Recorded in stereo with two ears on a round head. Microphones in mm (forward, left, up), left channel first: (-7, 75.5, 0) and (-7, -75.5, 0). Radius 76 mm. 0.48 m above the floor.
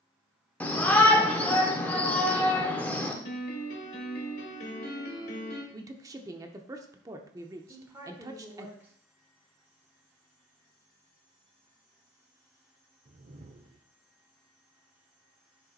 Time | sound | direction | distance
0.6 | a shout | 10° left (ahead or behind) | 1.1 m
3.2 | a piano | 60° left (ahead or behind) | 2 m
5.7 | a woman speaking | 20° right (ahead or behind) | 0.7 m
7.7 | a woman speaking | 15° right (ahead or behind) | 1.6 m
13.1 | a whoosh | 45° right (ahead or behind) | 0.6 m